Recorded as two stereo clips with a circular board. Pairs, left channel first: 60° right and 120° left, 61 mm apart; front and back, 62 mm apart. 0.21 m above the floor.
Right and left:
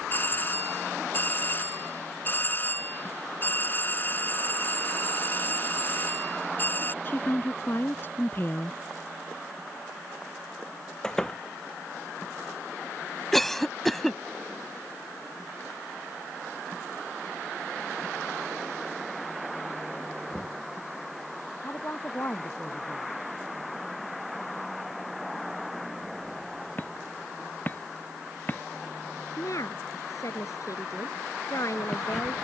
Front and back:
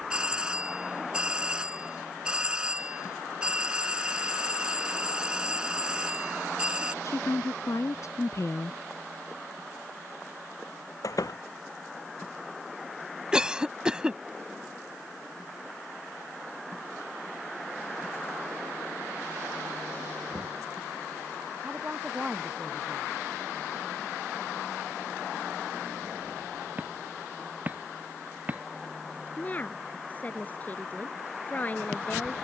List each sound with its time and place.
0.1 s a doorbell: 110° right
7.0 s a woman speaking: 15° right
11.0 s a door slam: 20° left
13.3 s a cough: 140° right
20.3 s knocking: 140° right
21.6 s a woman speaking: 110° right
26.8 s hammering: 120° right
29.4 s a woman speaking: 60° right